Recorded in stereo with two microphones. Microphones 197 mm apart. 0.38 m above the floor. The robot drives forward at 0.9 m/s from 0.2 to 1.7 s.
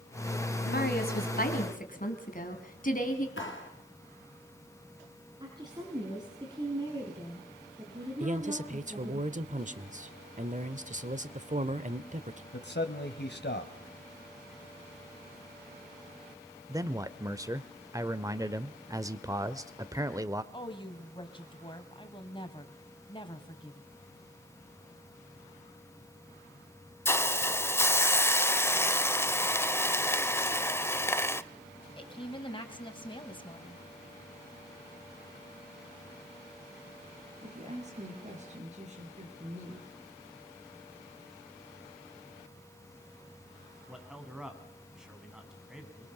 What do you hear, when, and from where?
0.7 s a woman speaking: 55° left (ahead or behind), 3 m; by 3.3 s 45° left (ahead or behind), 3.5 m
3.4 s a clap: 75° left (ahead or behind), 4.5 m
5.4 s a woman speaking: 20° right (ahead or behind), 4 m
8.2 s a man speaking: 40° right (ahead or behind), 1.0 m
12.5 s a man speaking: 60° left (ahead or behind), 2 m
16.7 s a man speaking: 15° right (ahead or behind), 0.9 m
20.5 s a woman speaking: 25° left (ahead or behind), 2 m
27.1 s a hiss: 15° left (ahead or behind), 0.7 m
32.0 s a woman speaking: 25° left (ahead or behind), 2.5 m
37.4 s a woman speaking: 35° right (ahead or behind), 6 m
43.9 s a man speaking: 5° right (ahead or behind), 3.5 m